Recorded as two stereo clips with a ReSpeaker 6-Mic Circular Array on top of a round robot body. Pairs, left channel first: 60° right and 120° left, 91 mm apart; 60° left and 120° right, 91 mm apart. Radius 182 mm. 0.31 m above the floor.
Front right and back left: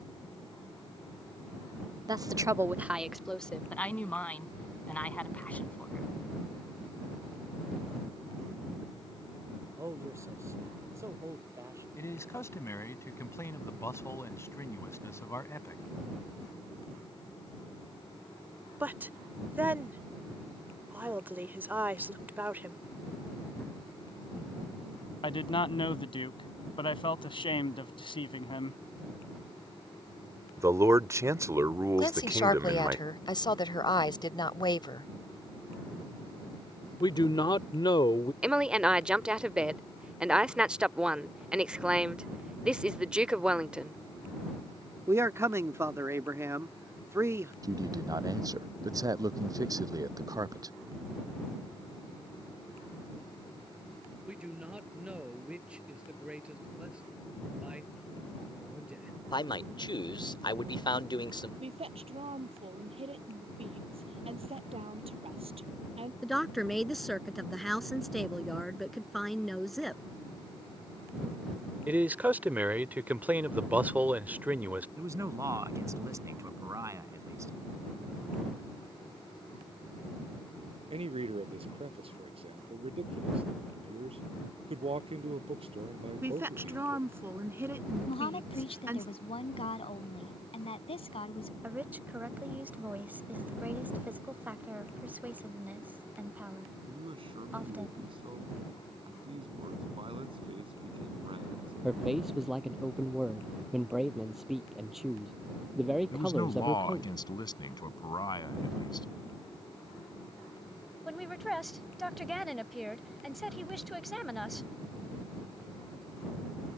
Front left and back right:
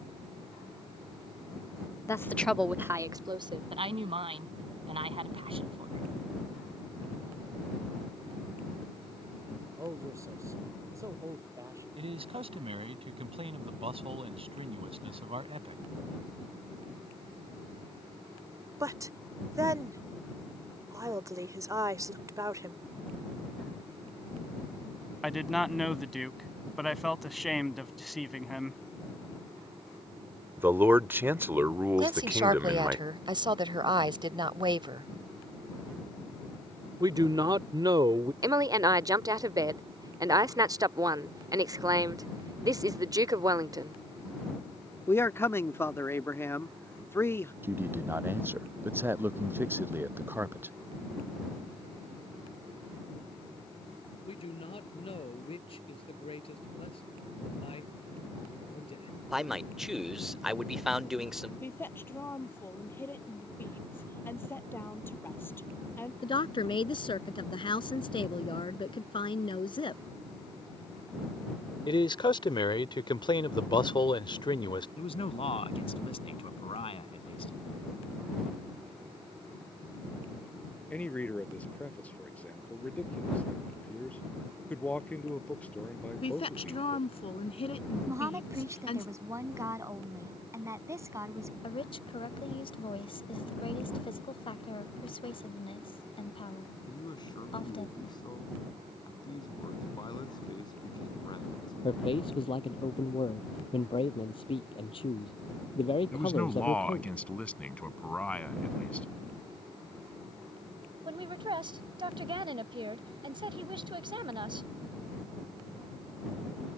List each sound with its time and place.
2.1 s a woman speaking: 100° left; by 3.6 s 135° right
3.7 s a woman speaking: 135° right
9.8 s a man speaking: straight behind
12.0 s a man speaking: 120° right
18.8 s a woman speaking: 170° right
25.2 s a man speaking: 30° right
30.6 s a man speaking: 175° left
32.0 s a woman speaking: 95° right
37.0 s a man speaking: 85° right
38.4 s a woman speaking: 160° right
45.1 s a man speaking: 95° left
47.6 s a man speaking: 170° left
54.2 s a man speaking: 40° left
59.3 s a man speaking: 35° right
61.6 s a woman speaking: 125° left
66.2 s a woman speaking: 30° left
71.9 s a man speaking: 50° left
75.0 s a man speaking: 65° left
80.9 s a man speaking: 135° left
86.2 s a woman speaking: 55° left
88.1 s a woman speaking: 65° right
91.6 s a woman speaking: 50° left
96.9 s a man speaking: 95° left
101.8 s a man speaking: 35° left
106.1 s a man speaking: 15° right
111.0 s a woman speaking: 150° right